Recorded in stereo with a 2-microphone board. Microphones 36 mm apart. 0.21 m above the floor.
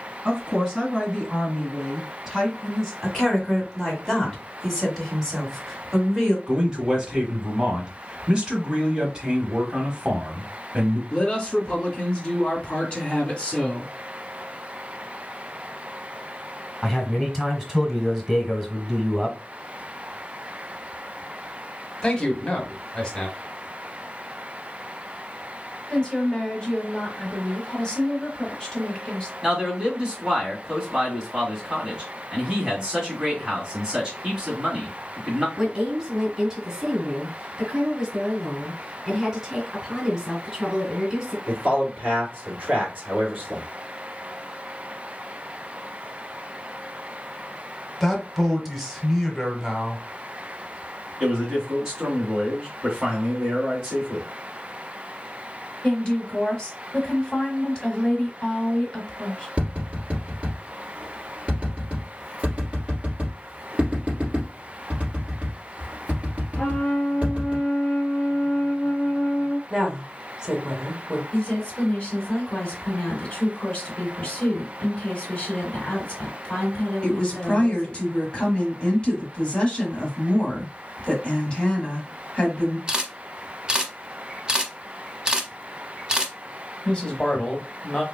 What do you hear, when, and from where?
0.2 s a woman speaking: 15° right (ahead or behind), 2.5 m
3.0 s a woman speaking: 5° left (ahead or behind), 1.7 m
6.5 s a man speaking: 20° right (ahead or behind), 1.0 m
11.1 s a man speaking: 30° left (ahead or behind), 1.5 m
16.8 s a man speaking: 5° left (ahead or behind), 1.2 m
22.0 s a man speaking: 20° left (ahead or behind), 1.0 m
25.9 s a woman speaking: 20° left (ahead or behind), 1.1 m
29.4 s a man speaking: 20° right (ahead or behind), 1.9 m
35.6 s a woman speaking: 15° right (ahead or behind), 1.5 m
41.5 s a man speaking: 30° right (ahead or behind), 2 m
48.0 s a man speaking: 5° right (ahead or behind), 1.1 m
51.2 s a man speaking: 25° right (ahead or behind), 2 m
55.8 s a woman speaking: 25° left (ahead or behind), 1.2 m
59.6 s tapping: 40° right (ahead or behind), 1.9 m
66.5 s a trumpet: 30° left (ahead or behind), 0.6 m
69.7 s a woman speaking: 20° right (ahead or behind), 1.0 m
71.3 s a woman speaking: 30° left (ahead or behind), 1.4 m
77.0 s a woman speaking: 25° left (ahead or behind), 1.3 m
82.9 s a camera shutter: 20° right (ahead or behind), 0.7 m
86.8 s a man speaking: 25° left (ahead or behind), 1.1 m